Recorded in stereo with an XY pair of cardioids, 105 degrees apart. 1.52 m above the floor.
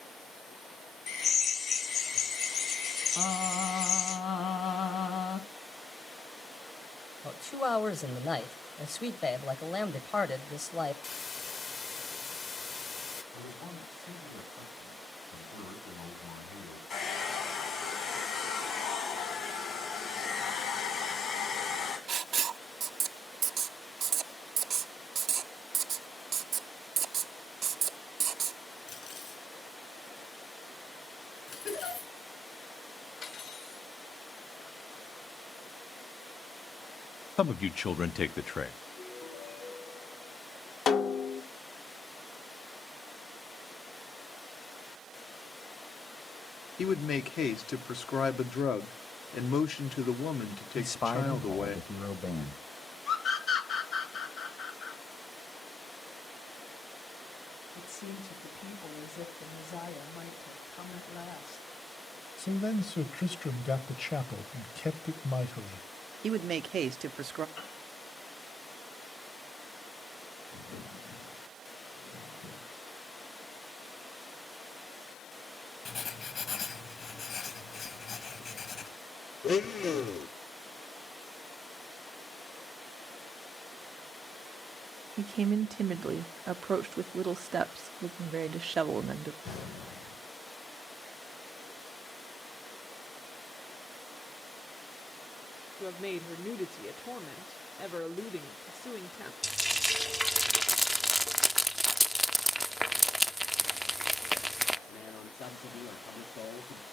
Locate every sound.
1.1 s a drill: 65° left, 9 m
3.2 s singing: 55° left, 2.5 m
7.2 s a man speaking: 25° left, 1.0 m
11.0 s a hiss: 40° left, 1.2 m
13.3 s a man speaking: 70° left, 6.5 m
16.9 s a hair dryer: 70° left, 9.5 m
22.1 s writing: 55° right, 0.6 m
28.9 s cutlery clinking: 60° left, 5.5 m
31.6 s a giggle: 70° left, 7.5 m
33.2 s cutlery clinking: 70° left, 6 m
37.4 s a man speaking: 40° left, 0.6 m
38.9 s a ringtone: 65° left, 4.5 m
40.9 s a snare drum: 50° left, 1.2 m
46.8 s a man speaking: 55° left, 1.1 m
50.8 s a man speaking: 35° left, 1.3 m
53.1 s a scream: 65° left, 7.5 m
57.8 s a woman speaking: 60° left, 2.5 m
62.4 s a man speaking: 35° left, 1.2 m
66.2 s a man speaking: 55° right, 0.5 m
67.6 s a piano: 60° left, 3 m
70.5 s a drawer: 65° left, 10 m
75.8 s writing: 50° left, 2 m
79.4 s a blender: 40° left, 0.7 m
85.2 s a woman speaking: 50° right, 0.5 m
89.4 s an explosion: 60° left, 8 m
95.8 s a woman speaking: 10° left, 0.7 m
99.4 s frying: 5° right, 0.5 m
104.9 s a man speaking: 70° left, 1.4 m